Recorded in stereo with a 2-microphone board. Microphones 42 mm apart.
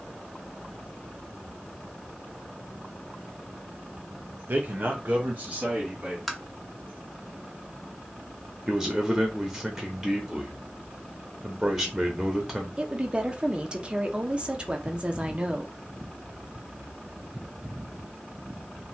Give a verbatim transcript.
They cannot govern society by... He was evidently thinking deeply, and Bryce made no attempt. It would be better for me to carry only such weapons as I know.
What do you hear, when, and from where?
4.5 s a man speaking: 50° right (ahead or behind), 0.6 m; by 6.2 s 45° right (ahead or behind), 1.4 m
6.3 s tapping: centre (ahead or behind), 0.5 m
8.7 s a man speaking: 5° right (ahead or behind), 0.8 m
12.8 s a woman speaking: 25° right (ahead or behind), 0.5 m